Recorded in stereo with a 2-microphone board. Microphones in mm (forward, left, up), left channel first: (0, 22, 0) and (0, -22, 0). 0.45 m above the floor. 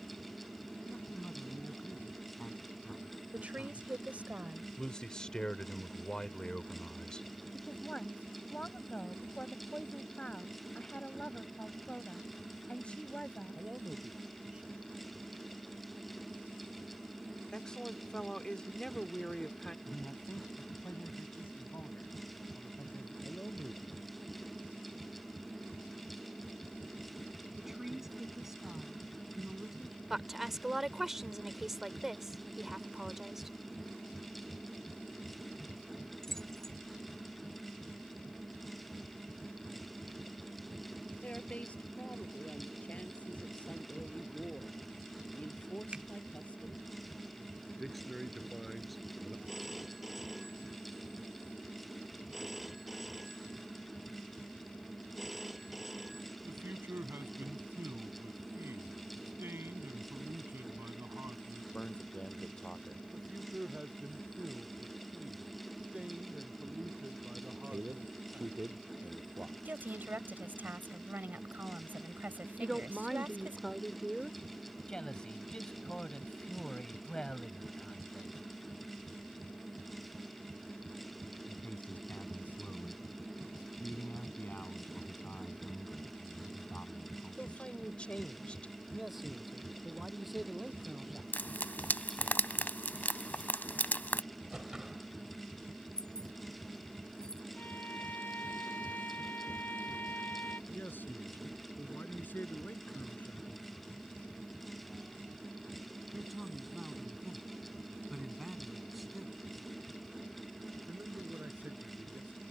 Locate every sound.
0.8 s a man speaking: 60° left (ahead or behind); by 4.0 s 5° left (ahead or behind)
3.3 s a woman speaking: 35° right (ahead or behind)
4.8 s a man speaking: 20° left (ahead or behind)
7.5 s a woman speaking: 25° left (ahead or behind)
13.6 s a man speaking: 25° right (ahead or behind)
17.5 s a woman speaking: 20° left (ahead or behind)
19.9 s a man speaking: 65° left (ahead or behind)
23.2 s a man speaking: 50° left (ahead or behind)
27.6 s a woman speaking: 10° right (ahead or behind)
30.1 s a woman speaking: 10° right (ahead or behind)
36.2 s keys jangling: 10° left (ahead or behind)
41.2 s a woman speaking: 30° left (ahead or behind)
45.9 s a finger snap: 20° right (ahead or behind)
47.7 s a man speaking: centre (ahead or behind)
49.5 s a phone ringing: 5° right (ahead or behind)
56.5 s a man speaking: 65° right (ahead or behind)
61.7 s a man speaking: 25° left (ahead or behind)
63.1 s a man speaking: 20° right (ahead or behind)
67.5 s a man speaking: 45° right (ahead or behind)
69.7 s a woman speaking: 50° right (ahead or behind)
72.6 s a woman speaking: 5° right (ahead or behind)
74.9 s a man speaking: 20° left (ahead or behind)
81.5 s a man speaking: 40° left (ahead or behind)
87.4 s a woman speaking: 30° left (ahead or behind)
88.9 s a man speaking: 5° right (ahead or behind)
91.3 s frying: 45° left (ahead or behind)
94.5 s a whoosh: 15° right (ahead or behind)
96.0 s keys jangling: 20° left (ahead or behind)
97.6 s a violin: 50° left (ahead or behind)
100.7 s a man speaking: 50° left (ahead or behind)
106.1 s a man speaking: centre (ahead or behind)
110.9 s a man speaking: 50° right (ahead or behind)